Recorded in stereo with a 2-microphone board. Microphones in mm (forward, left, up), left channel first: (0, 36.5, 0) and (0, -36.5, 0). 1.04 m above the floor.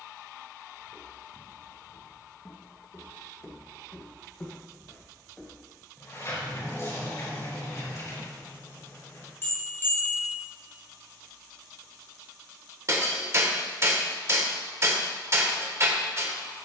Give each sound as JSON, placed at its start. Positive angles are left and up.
{"t": 0.8, "sound": "footsteps", "side_deg": 70, "distance_m": 3.5}
{"t": 6.0, "sound": "a sliding door", "side_deg": 45, "distance_m": 4.0}
{"t": 9.4, "sound": "a bell", "side_deg": 30, "distance_m": 3.0}
{"t": 12.9, "sound": "hammering", "side_deg": -40, "distance_m": 1.2}